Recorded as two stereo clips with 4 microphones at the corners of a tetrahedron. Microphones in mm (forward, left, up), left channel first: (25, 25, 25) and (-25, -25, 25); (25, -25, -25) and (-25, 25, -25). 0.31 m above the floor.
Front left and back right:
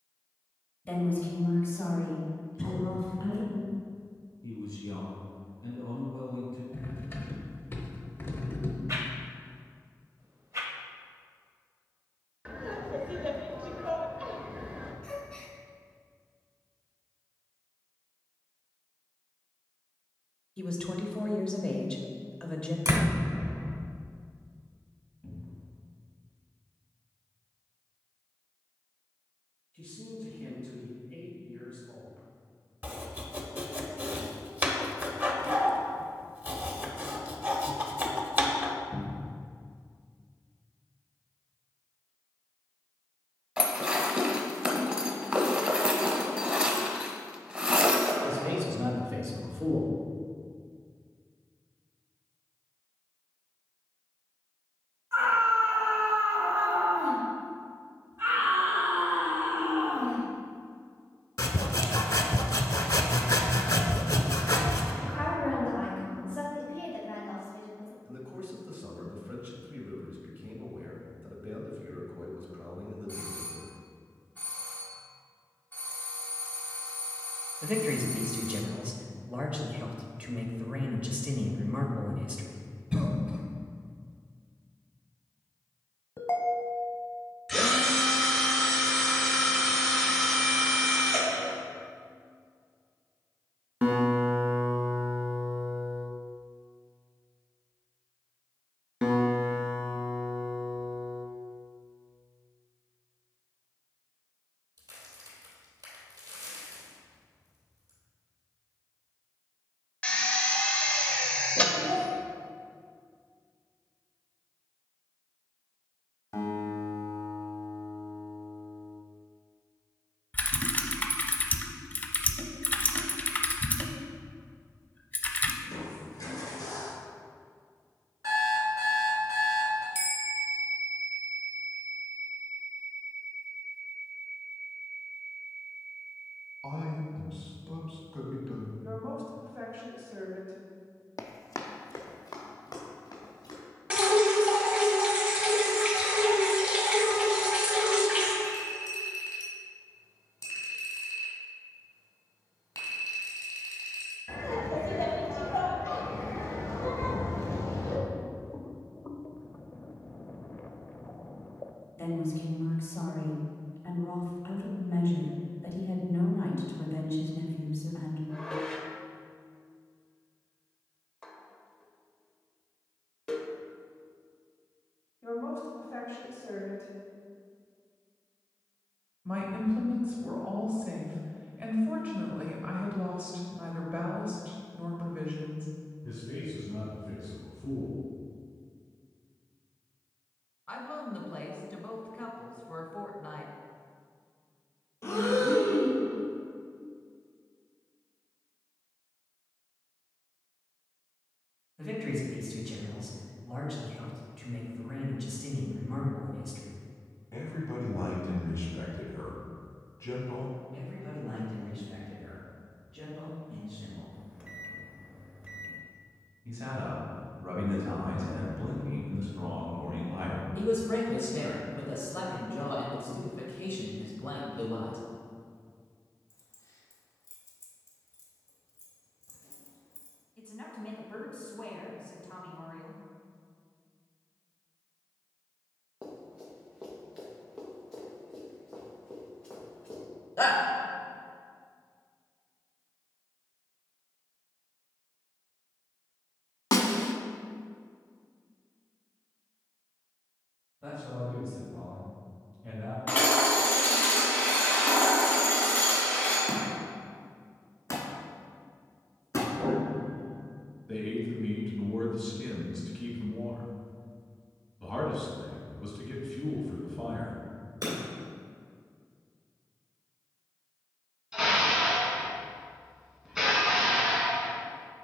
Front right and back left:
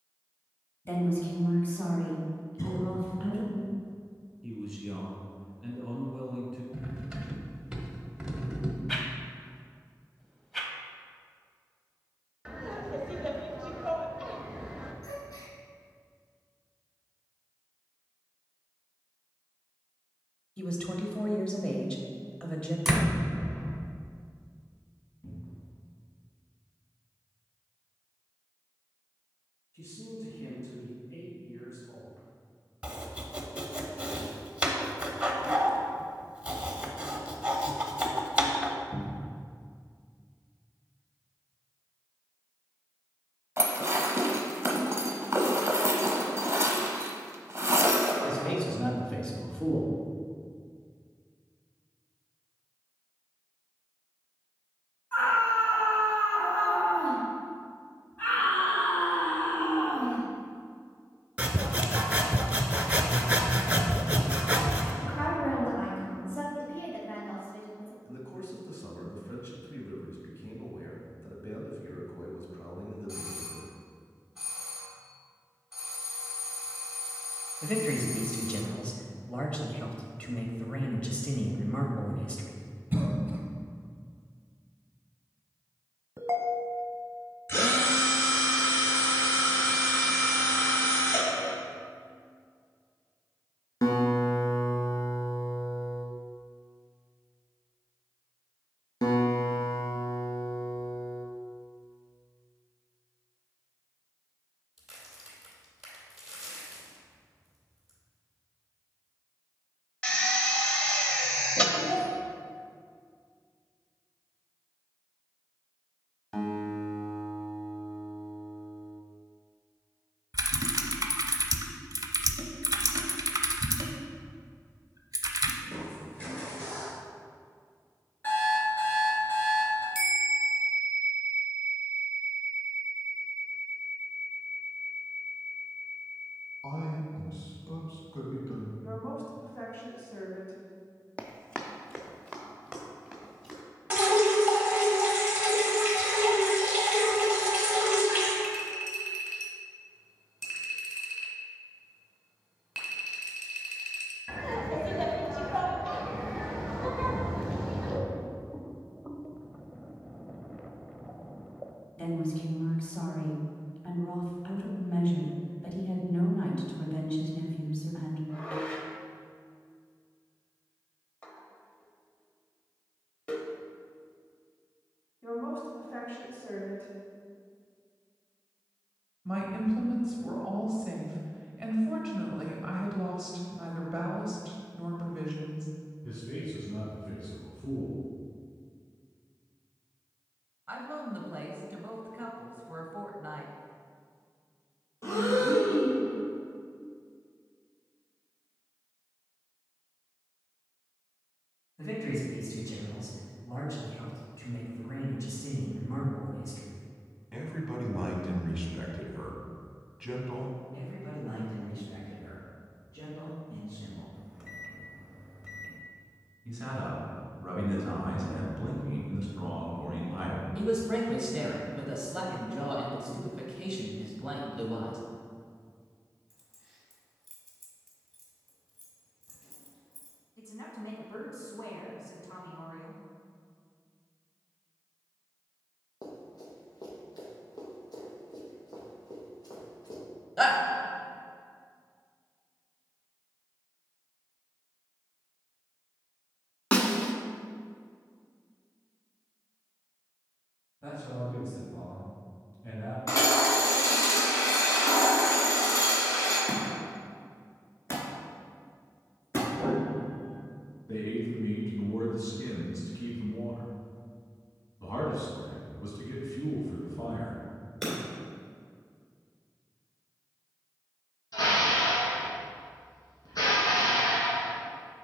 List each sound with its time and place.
0.8 s a woman speaking: 10° right, 1.4 m; by 3.6 s 30° left, 3 m
2.6 s a cough: 35° right, 2.0 m
4.4 s a man speaking: 45° left, 2.5 m
6.7 s cutlery clinking: 65° left, 0.8 m
8.9 s a whoosh: 130° right, 0.8 m
12.4 s laughter: 165° right, 0.9 m
15.0 s a gasp: 30° right, 0.9 m
20.6 s a woman speaking: 5° right, 0.9 m
22.9 s a door slam: 145° right, 1.7 m
25.2 s a cupboard door: 25° right, 1.4 m
29.7 s a man speaking: 20° right, 1.9 m
32.8 s chopping: 170° right, 0.7 m
38.9 s a cupboard door: 50° right, 0.7 m
43.6 s dishes clattering: 160° left, 0.9 m
48.2 s a man speaking: 115° right, 1.3 m
55.1 s a scream: 105° right, 1.6 m
61.4 s sawing: 65° left, 0.7 m
65.0 s a woman speaking: 15° right, 1.1 m
66.5 s a woman speaking: 10° left, 2 m
68.0 s a man speaking: 85° right, 1.4 m
73.1 s a doorbell: 65° left, 1.4 m
77.6 s a man speaking: 90° right, 0.9 m
82.9 s a cough: 165° left, 1.1 m
86.2 s a ringtone: 90° left, 0.7 m
87.5 s a drill: 45° right, 1.3 m
93.8 s a guitar: 70° right, 1.1 m
99.0 s a guitar: 60° right, 1.3 m
104.8 s a crack: 140° right, 2.5 m
110.0 s a drill: straight ahead, 0.8 m
111.7 s a child speaking: 135° right, 1.9 m
116.3 s a guitar: 35° left, 1.0 m
120.3 s typing on a keyboard: 110° left, 0.5 m
125.6 s crushing: 25° left, 2 m
128.2 s an alarm clock: 105° right, 1.9 m
129.9 s a bell: 170° right, 1.3 m
136.6 s a man speaking: 50° right, 1.7 m
138.8 s a woman speaking: 90° right, 1.5 m
141.2 s running footsteps: 25° left, 0.6 m; by 143.6 s 40° left, 2.5 m
143.9 s dripping: straight behind, 1.3 m
148.4 s a clink: 40° left, 1.9 m
154.3 s laughter: 45° left, 1.8 m
157.0 s a splash: 40° left, 0.5 m
162.0 s a woman speaking: 20° left, 1.4 m
168.3 s dishes clattering: 20° right, 0.8 m
175.2 s a woman speaking: 10° left, 1.7 m
179.2 s a woman speaking: 160° right, 1.5 m
186.0 s a man speaking: 25° left, 1.8 m
190.7 s a woman speaking: 100° left, 1.0 m
195.0 s breathing: straight ahead, 1.5 m
201.8 s a man speaking: 45° right, 2 m
207.3 s a man speaking: 45° left, 1.8 m
210.7 s a man speaking: 45° right, 2.5 m
214.1 s a microwave: 165° right, 0.9 m
216.4 s a man speaking: 145° right, 2.5 m
220.6 s a man speaking: 65° left, 1.5 m
226.3 s keys jangling: 50° left, 1.3 m
230.4 s a woman speaking: 25° right, 1.8 m
236.0 s running footsteps: 65° right, 2.5 m; by 240.0 s 25° right, 3.5 m
240.4 s a shout: 50° left, 1.1 m
246.7 s a snare drum: 25° left, 0.7 m
250.8 s a man speaking: 80° right, 2 m
253.1 s hammering: 15° right, 1.8 m
256.5 s a thud: 5° left, 1.4 m
259.6 s a piano: 145° right, 2 m
260.9 s a man speaking: 40° right, 1.7 m
267.8 s breaking glass: 130° right, 2.5 m
271.3 s dishes clattering: 55° right, 1.9 m